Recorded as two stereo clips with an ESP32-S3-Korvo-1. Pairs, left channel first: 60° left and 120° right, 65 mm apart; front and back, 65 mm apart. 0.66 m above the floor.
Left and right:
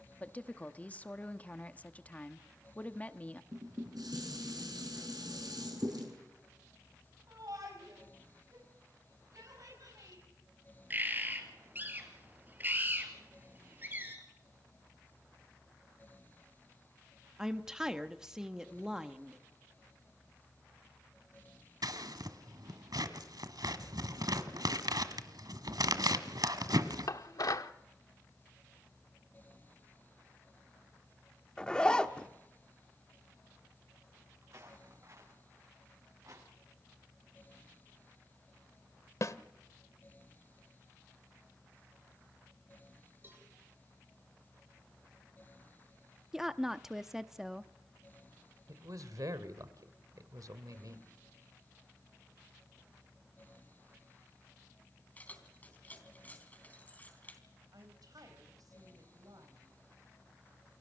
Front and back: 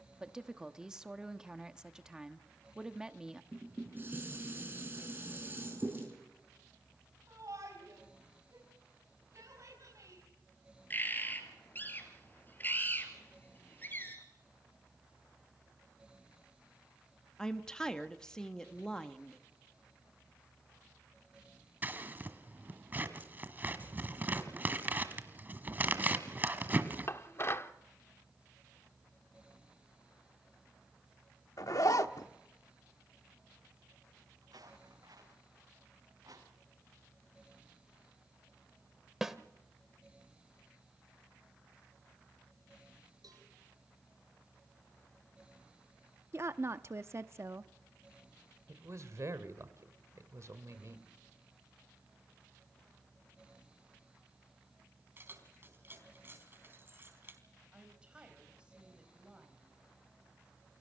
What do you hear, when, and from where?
0.2 s a woman speaking: 105° left, 1.2 m
3.5 s dishes clattering: 120° right, 5 m
7.3 s a shout: 145° right, 5 m
10.9 s a bird: 60° right, 3 m
17.4 s a woman speaking: 55° right, 1.0 m
21.8 s scissors: 120° right, 1.5 m
27.1 s dishes clattering: 45° left, 1.0 m
31.6 s a zipper: 15° right, 1.1 m
34.4 s footsteps: 165° right, 8.5 m; by 36.5 s 155° right, 8.5 m
39.2 s a snare drum: 95° left, 1.2 m
43.2 s a cowbell: 175° right, 8.5 m
46.3 s a woman speaking: 155° left, 0.7 m
48.7 s a man speaking: 140° right, 2 m
55.2 s keys jangling: 125° left, 4 m
57.7 s a woman speaking: 105° right, 3.5 m